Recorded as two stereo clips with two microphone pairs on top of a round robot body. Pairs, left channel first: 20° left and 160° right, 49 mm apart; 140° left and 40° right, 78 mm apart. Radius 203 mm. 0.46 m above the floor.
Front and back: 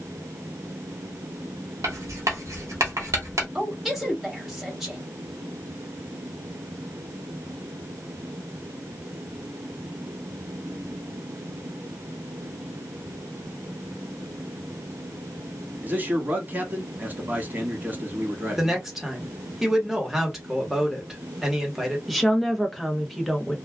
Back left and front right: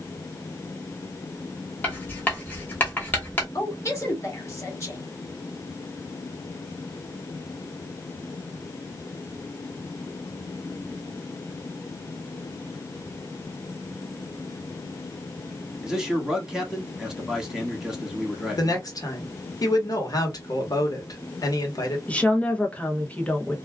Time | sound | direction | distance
1.8 | writing | 150° right | 0.8 m
3.5 | a woman speaking | 120° left | 1.8 m
15.8 | a man speaking | 125° right | 1.4 m
18.6 | a woman speaking | 120° left | 1.3 m
22.1 | a woman speaking | 110° left | 1.0 m